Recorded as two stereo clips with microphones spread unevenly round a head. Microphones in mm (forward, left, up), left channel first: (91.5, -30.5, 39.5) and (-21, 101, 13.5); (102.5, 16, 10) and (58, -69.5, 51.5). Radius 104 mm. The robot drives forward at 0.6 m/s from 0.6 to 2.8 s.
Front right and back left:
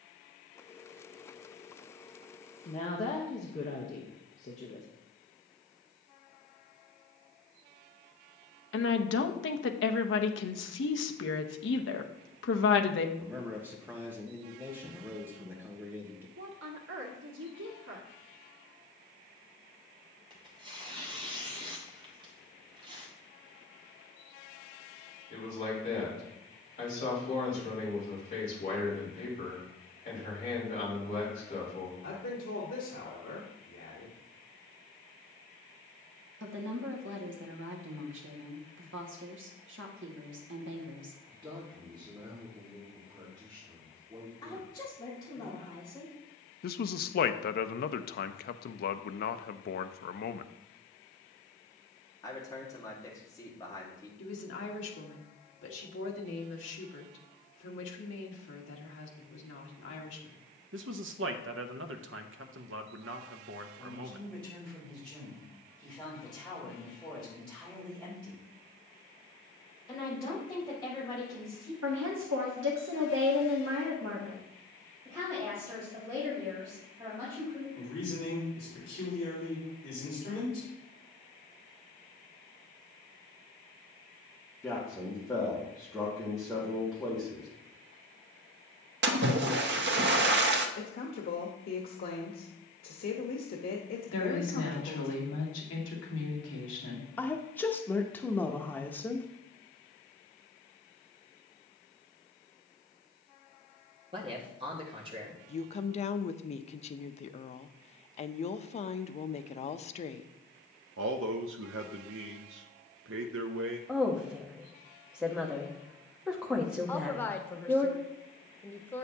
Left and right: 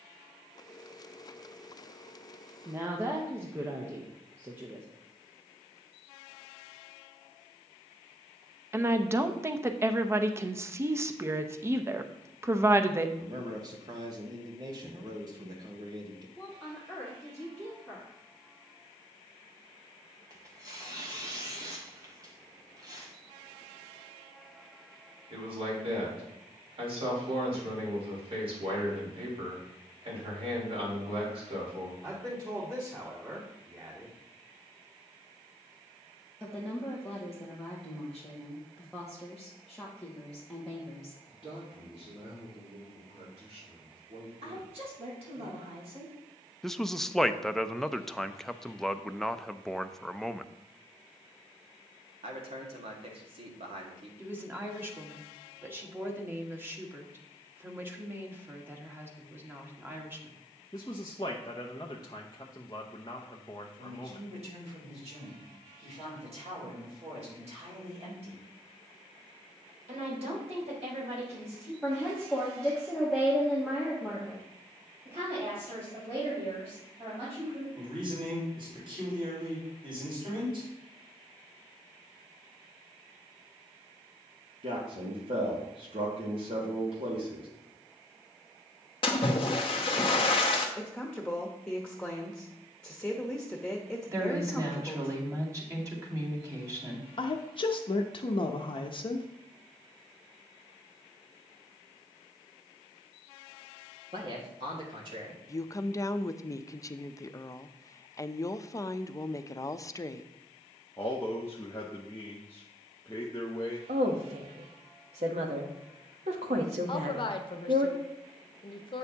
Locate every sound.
2.6 s a woman speaking: 75° right, 0.8 m; by 4.9 s 85° right, 0.8 m
8.7 s a woman speaking: 65° right, 0.7 m
13.2 s a man speaking: 145° right, 0.9 m
16.4 s a woman speaking: 145° left, 1.7 m
20.3 s tearing paper: 160° right, 0.8 m
25.3 s a man speaking: 100° right, 3.5 m
32.0 s a man speaking: 60° right, 2 m
36.4 s a woman speaking: 165° left, 1.4 m
41.3 s a man speaking: 155° right, 2.5 m
44.4 s a woman speaking: 120° right, 2.5 m
46.6 s a man speaking: 35° right, 0.5 m
52.2 s a man speaking: 125° right, 1.5 m
54.2 s a woman speaking: 55° right, 1.5 m
60.7 s a man speaking: 145° left, 0.6 m
63.8 s a man speaking: 135° right, 3 m
69.9 s a woman speaking: 125° right, 4 m
71.8 s a woman speaking: 155° left, 1.0 m
75.0 s a woman speaking: 155° right, 3.5 m
77.8 s a man speaking: 85° right, 4.5 m
84.6 s a man speaking: 135° right, 1.8 m
89.0 s a splash: 115° left, 0.8 m
90.8 s a woman speaking: 20° right, 1.0 m
94.1 s a woman speaking: 70° right, 2.5 m
97.2 s a woman speaking: 30° left, 0.6 m
104.1 s a man speaking: 160° right, 1.3 m
105.5 s a woman speaking: straight ahead, 0.5 m
111.0 s a man speaking: 140° left, 0.5 m
113.9 s a woman speaking: 145° right, 0.8 m
116.9 s a woman speaking: 20° left, 0.9 m